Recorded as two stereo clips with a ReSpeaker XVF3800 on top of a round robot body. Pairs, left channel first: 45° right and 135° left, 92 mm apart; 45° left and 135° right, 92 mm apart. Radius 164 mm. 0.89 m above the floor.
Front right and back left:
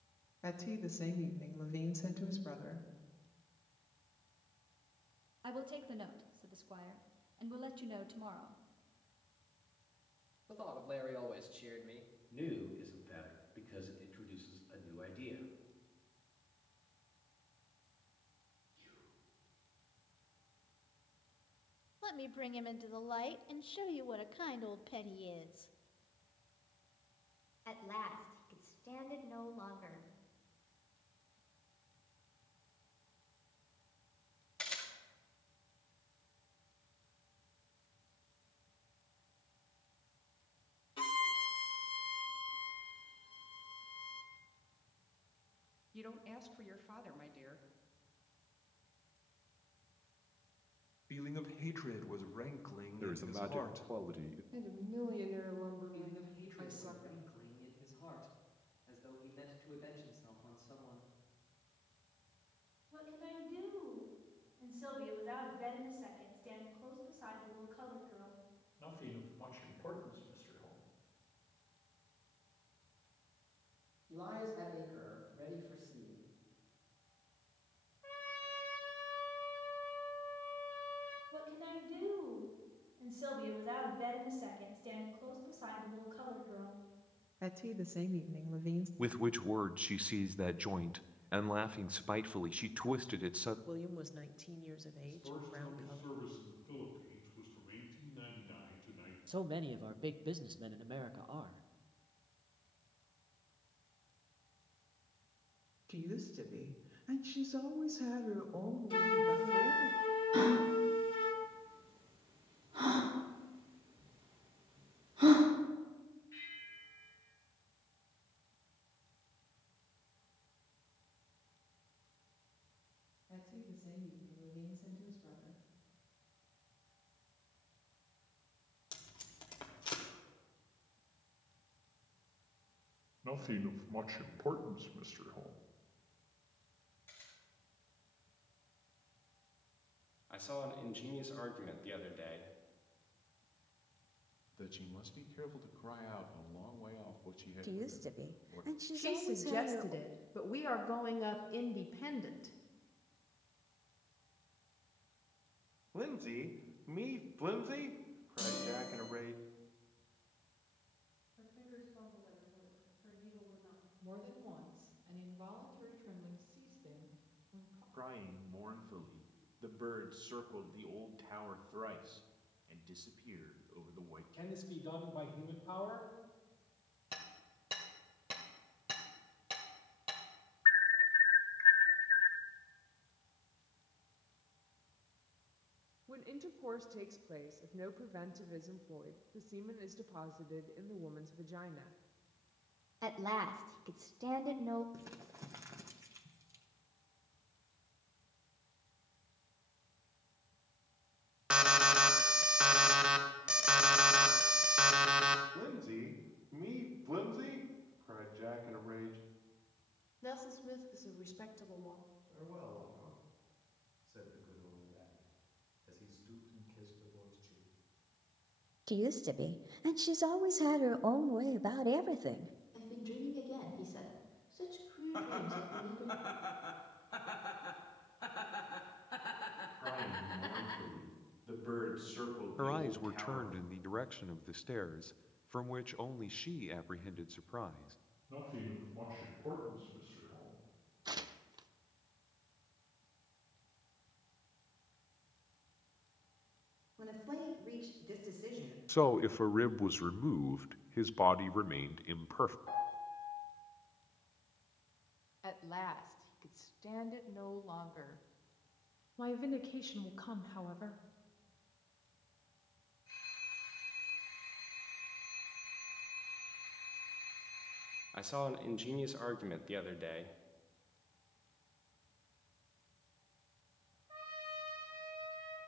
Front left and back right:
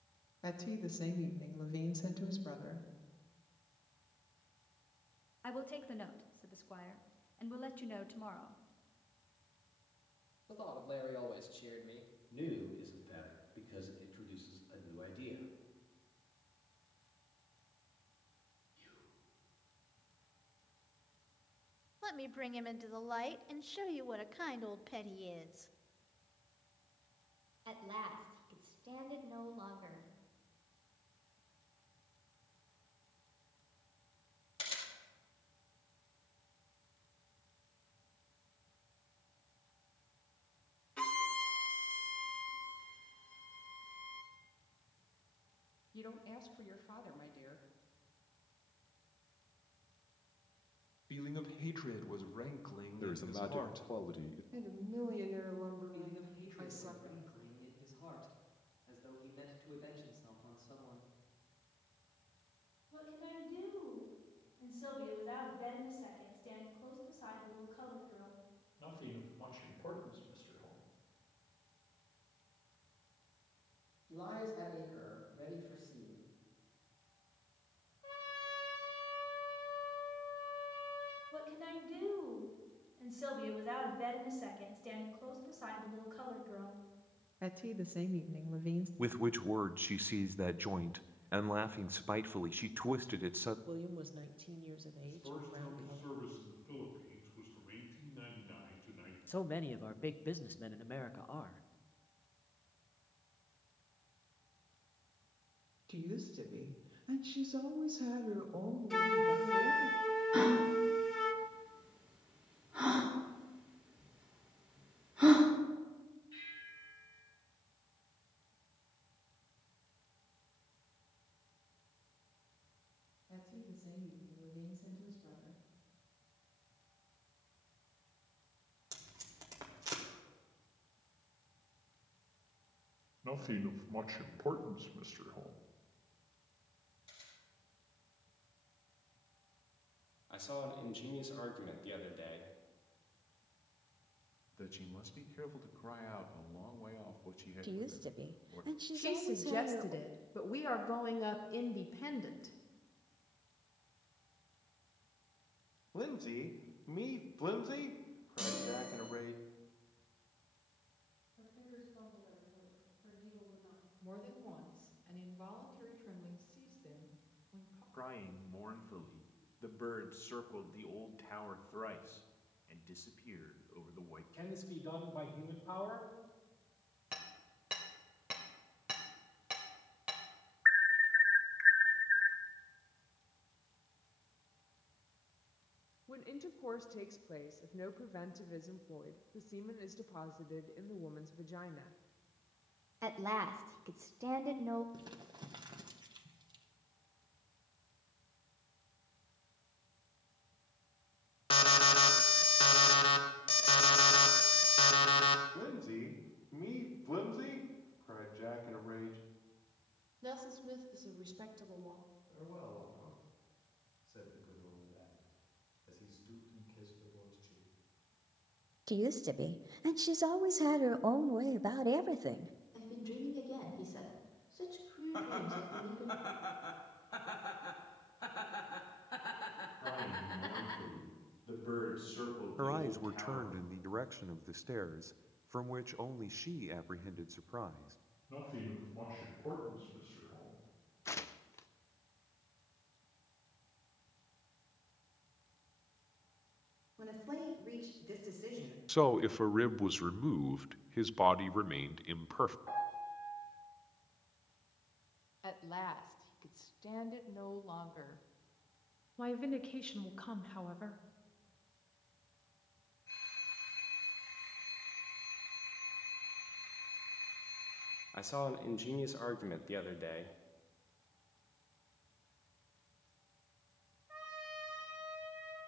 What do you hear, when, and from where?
0.4 s a woman speaking: 10° left, 1.6 m
5.4 s a woman speaking: 115° left, 1.1 m
10.5 s a man speaking: 60° left, 2 m
12.3 s a man speaking: 30° left, 2.5 m
18.8 s whispering: 115° left, 5 m
22.0 s a woman speaking: 45° right, 0.5 m
27.6 s a woman speaking: 110° right, 1.7 m
34.6 s a camera shutter: 35° left, 2 m
41.0 s a violin: 30° right, 1.4 m
45.9 s a woman speaking: 50° left, 1.2 m
51.1 s a man speaking: 10° left, 1.1 m
53.0 s a man speaking: 75° left, 0.9 m
54.5 s a woman speaking: 170° left, 1.8 m
55.9 s a man speaking: 10° left, 6.5 m
62.9 s a woman speaking: 60° left, 7.5 m
68.8 s a man speaking: 15° left, 4.5 m
74.1 s a man speaking: 85° left, 7 m
78.0 s a trumpet: 20° left, 2 m
81.3 s a woman speaking: 140° left, 5.5 m
87.4 s a woman speaking: 170° left, 0.8 m
89.0 s a man speaking: 165° right, 0.6 m
93.7 s a woman speaking: 140° right, 0.9 m
95.0 s a man speaking: 15° right, 4.5 m
99.3 s a man speaking: 115° left, 0.6 m
105.9 s a woman speaking: 165° right, 1.5 m
108.9 s a flute: 40° right, 1.5 m
110.3 s a gasp: 150° left, 3 m
116.3 s a bell: 10° left, 5.5 m
123.3 s a woman speaking: 25° left, 6.5 m
128.9 s tape being pulled: 85° right, 1.1 m
133.2 s a man speaking: straight behind, 1.1 m
137.1 s a camera shutter: 20° left, 4.5 m
140.3 s a man speaking: 25° left, 2 m
144.5 s a man speaking: 15° right, 1.3 m
147.6 s a woman speaking: 170° right, 0.6 m
148.9 s a woman speaking: straight ahead, 1.1 m
155.9 s a man speaking: 75° left, 1.2 m
158.4 s a chime: 55° right, 5 m
161.4 s a woman speaking: 15° left, 7 m
164.0 s a woman speaking: 120° left, 3.5 m
167.9 s a man speaking: 105° left, 1.2 m
174.3 s a man speaking: 15° right, 2.5 m
177.1 s hammering: 150° left, 0.7 m
180.7 s an alarm: 45° right, 0.9 m
186.1 s a woman speaking: 90° left, 0.6 m
193.0 s a woman speaking: 175° left, 0.6 m
194.9 s crumpling: 170° right, 0.9 m
201.5 s an alarm: 55° left, 1.0 m
205.5 s a man speaking: 90° left, 2.5 m
210.2 s a woman speaking: 100° right, 1.8 m
212.3 s a man speaking: 85° left, 5.5 m
218.9 s a woman speaking: straight behind, 0.5 m
222.7 s a woman speaking: 5° right, 4 m
225.1 s laughter: straight ahead, 2 m
229.8 s a man speaking: 50° left, 6 m
232.6 s a man speaking: 115° right, 0.5 m
238.3 s a man speaking: 100° left, 4 m
241.1 s tearing paper: 100° left, 0.5 m
247.0 s a woman speaking: 175° left, 2.5 m
248.9 s a man speaking: 50° right, 0.5 m
252.7 s a piano: 75° right, 3 m
255.4 s a woman speaking: 5° left, 0.7 m
259.2 s a woman speaking: 30° right, 1.0 m
263.1 s a phone ringing: 15° right, 3.5 m
268.1 s a man speaking: 65° left, 0.7 m
274.1 s a trumpet: 145° left, 4 m